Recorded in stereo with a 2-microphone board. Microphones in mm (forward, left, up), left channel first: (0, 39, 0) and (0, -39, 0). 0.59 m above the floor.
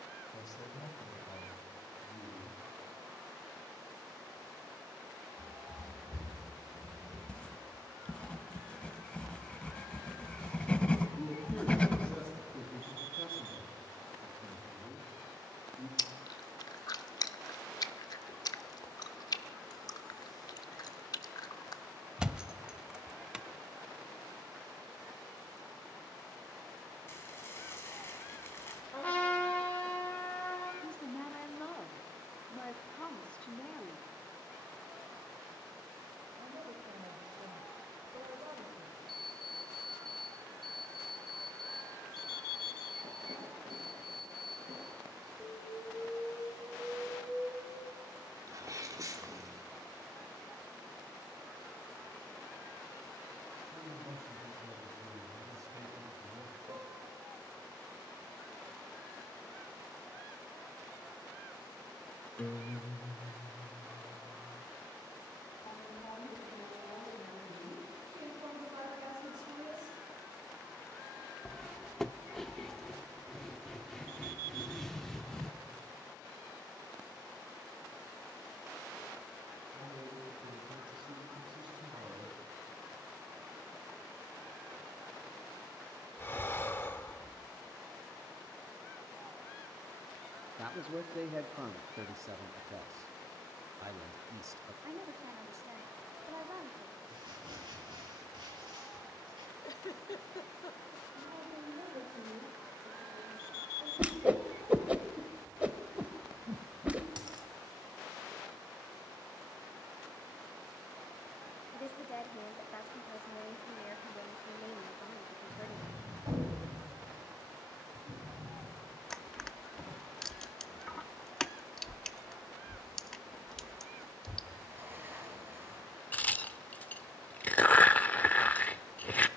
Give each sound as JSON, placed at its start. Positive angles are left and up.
{"t": 0.3, "sound": "a man speaking", "side_deg": 55, "distance_m": 4.0}
{"t": 5.4, "sound": "running footsteps", "side_deg": -70, "distance_m": 9.5}
{"t": 7.3, "sound": "writing", "side_deg": 15, "distance_m": 1.3}
{"t": 11.2, "sound": "a man speaking", "side_deg": 5, "distance_m": 6.5}
{"t": 16.0, "sound": "chewing", "side_deg": 55, "distance_m": 0.9}
{"t": 22.2, "sound": "a thud", "side_deg": -10, "distance_m": 0.7}
{"t": 27.1, "sound": "dishes clattering", "side_deg": 35, "distance_m": 3.5}
{"t": 28.9, "sound": "a trumpet", "side_deg": 20, "distance_m": 4.0}
{"t": 30.8, "sound": "a woman speaking", "side_deg": 15, "distance_m": 1.2}
{"t": 36.4, "sound": "a woman speaking", "side_deg": -75, "distance_m": 2.5}
{"t": 39.1, "sound": "an alarm clock", "side_deg": -80, "distance_m": 7.0}
{"t": 45.4, "sound": "an alarm", "side_deg": 0, "distance_m": 2.5}
{"t": 48.5, "sound": "a sneeze", "side_deg": -45, "distance_m": 1.8}
{"t": 53.6, "sound": "a man speaking", "side_deg": -45, "distance_m": 4.0}
{"t": 56.7, "sound": "a piano", "side_deg": -45, "distance_m": 5.5}
{"t": 62.4, "sound": "a guitar", "side_deg": 20, "distance_m": 0.6}
{"t": 65.6, "sound": "a woman speaking", "side_deg": 55, "distance_m": 4.5}
{"t": 67.5, "sound": "a woman speaking", "side_deg": -70, "distance_m": 7.0}
{"t": 71.5, "sound": "cutlery clinking", "side_deg": 5, "distance_m": 0.7}
{"t": 79.7, "sound": "a man speaking", "side_deg": -80, "distance_m": 5.0}
{"t": 86.2, "sound": "breathing", "side_deg": 25, "distance_m": 1.0}
{"t": 90.6, "sound": "a man speaking", "side_deg": -15, "distance_m": 0.7}
{"t": 92.0, "sound": "a man speaking", "side_deg": -45, "distance_m": 0.8}
{"t": 94.8, "sound": "a woman speaking", "side_deg": -40, "distance_m": 1.4}
{"t": 97.1, "sound": "crumpling", "side_deg": -85, "distance_m": 7.5}
{"t": 99.6, "sound": "a giggle", "side_deg": 50, "distance_m": 0.6}
{"t": 101.2, "sound": "a woman speaking", "side_deg": -65, "distance_m": 2.0}
{"t": 104.0, "sound": "a whoosh", "side_deg": -15, "distance_m": 0.8}
{"t": 107.2, "sound": "a dropped coin", "side_deg": -75, "distance_m": 1.7}
{"t": 111.7, "sound": "a woman speaking", "side_deg": 25, "distance_m": 1.0}
{"t": 115.5, "sound": "a sliding door", "side_deg": -50, "distance_m": 4.5}
{"t": 119.1, "sound": "crushing", "side_deg": 5, "distance_m": 0.7}
{"t": 124.6, "sound": "a sliding door", "side_deg": -30, "distance_m": 3.5}
{"t": 126.1, "sound": "a crack", "side_deg": 20, "distance_m": 0.6}